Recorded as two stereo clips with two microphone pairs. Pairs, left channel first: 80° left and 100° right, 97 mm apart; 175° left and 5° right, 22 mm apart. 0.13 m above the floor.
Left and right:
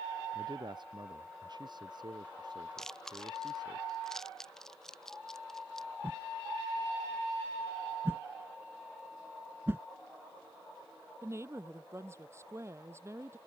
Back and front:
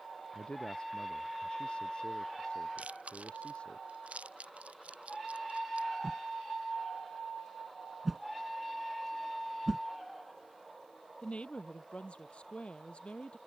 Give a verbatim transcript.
I did ask Mother, and she said sailor for soldier, sailor sea soldier. The neighborhood of Brunswick Square is very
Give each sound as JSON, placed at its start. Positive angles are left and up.
{"t": 0.3, "sound": "a man speaking", "azimuth_deg": -140}
{"t": 2.8, "sound": "chewing", "azimuth_deg": -5}
{"t": 6.0, "sound": "a whoosh", "azimuth_deg": -85}
{"t": 11.2, "sound": "a woman speaking", "azimuth_deg": -160}